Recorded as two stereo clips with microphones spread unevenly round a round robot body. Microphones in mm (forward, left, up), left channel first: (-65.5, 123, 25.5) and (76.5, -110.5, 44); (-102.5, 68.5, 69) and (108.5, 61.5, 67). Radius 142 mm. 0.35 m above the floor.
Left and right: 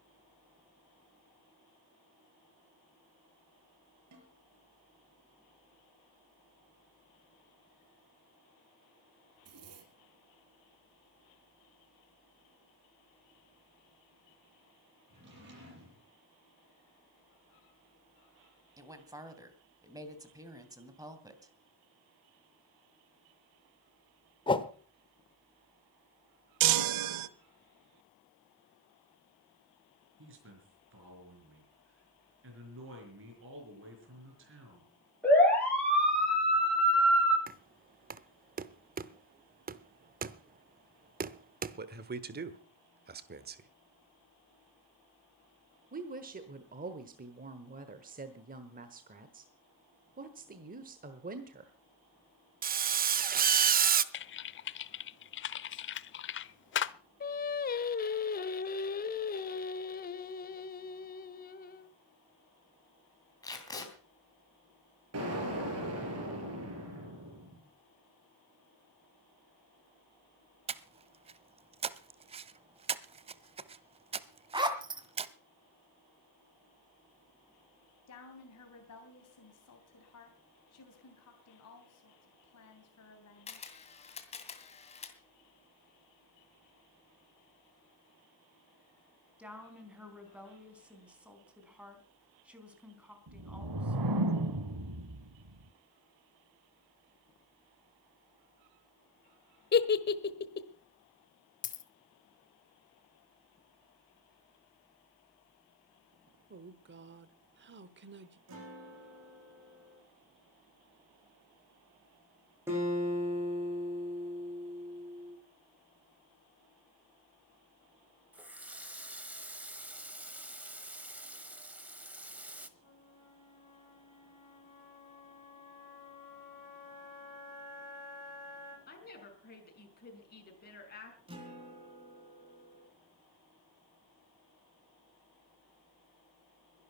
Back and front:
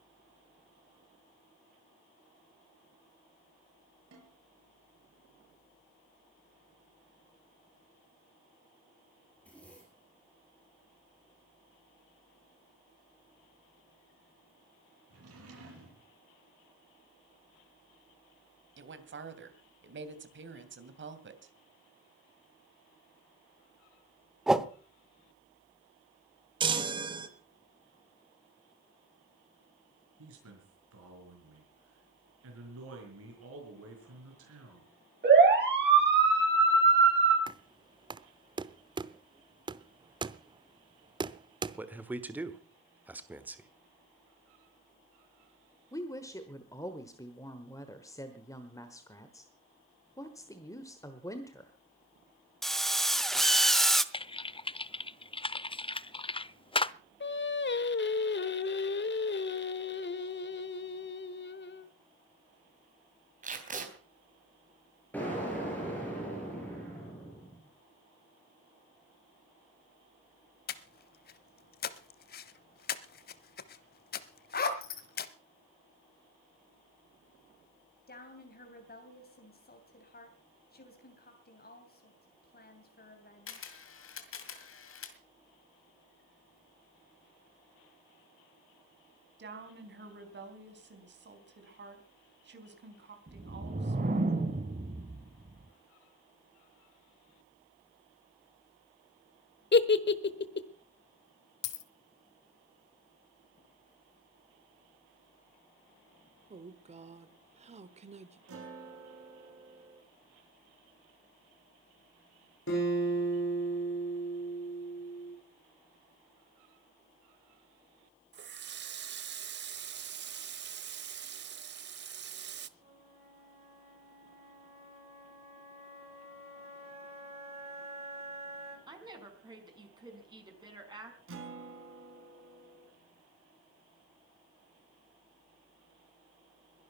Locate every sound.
4.1 s a snare drum: 35° right, 7 m
9.4 s a zipper: 95° right, 3 m
15.1 s a drawer: 5° right, 7 m
18.8 s a woman speaking: 20° left, 2.5 m
24.5 s a whoosh: 80° left, 1.1 m
26.6 s a chime: 70° right, 1.0 m
30.2 s a man speaking: 10° right, 5 m
35.2 s a siren: 40° left, 10 m; by 37.4 s 30° left, 8.5 m
37.5 s knocking: 40° right, 0.8 m
41.8 s a man speaking: 75° right, 1.4 m
45.9 s a woman speaking: 110° right, 1.3 m
52.6 s a drill: 95° right, 0.8 m
54.1 s typing on a keyboard: 120° left, 0.6 m
57.2 s singing: 170° left, 1.2 m
63.4 s tape being pulled: 45° left, 3.5 m
65.1 s an explosion: 100° right, 5.5 m
70.7 s breathing: 130° right, 0.5 m
74.5 s a zipper: 135° right, 1.7 m
78.1 s a woman speaking: 140° left, 3 m
83.5 s a camera shutter: 175° right, 2.5 m
89.4 s a woman speaking: 30° left, 4 m
93.3 s a whoosh: 60° right, 1.3 m
99.7 s a giggle: 160° left, 1.1 m
101.6 s a dropped coin: 175° right, 1.2 m
106.5 s a woman speaking: 35° right, 1.2 m
108.5 s a guitar: 25° right, 7.5 m
112.7 s a guitar: 140° right, 8.5 m
118.3 s a running tap: 30° left, 1.2 m
122.8 s a flute: 60° left, 8.5 m
128.9 s a woman speaking: 65° left, 5 m
131.3 s a guitar: 15° left, 3.5 m